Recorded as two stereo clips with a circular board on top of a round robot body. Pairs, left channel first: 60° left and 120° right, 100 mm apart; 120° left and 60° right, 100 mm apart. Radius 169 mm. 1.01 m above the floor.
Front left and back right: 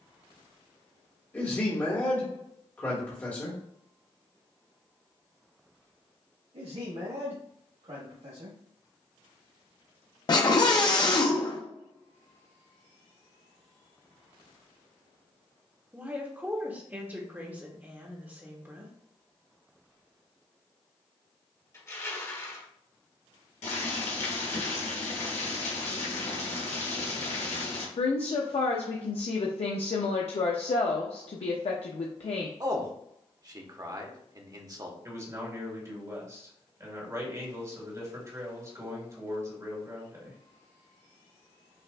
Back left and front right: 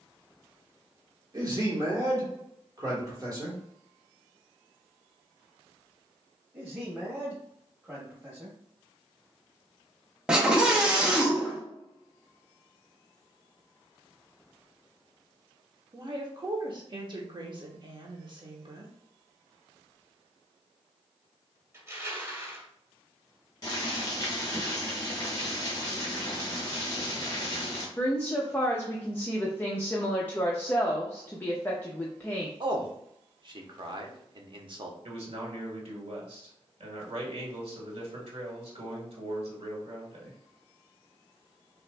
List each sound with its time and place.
1.3 s a man speaking: 10° right, 1.5 m
6.5 s a man speaking: 130° right, 1.1 m
10.3 s a scream: 20° left, 0.7 m
15.9 s a woman speaking: 50° right, 1.0 m
21.7 s crushing: 5° left, 1.7 m
23.6 s boiling: 65° left, 1.0 m
28.0 s a woman speaking: 50° left, 0.6 m
32.6 s a man speaking: 80° right, 1.1 m
35.0 s a man speaking: 60° right, 1.9 m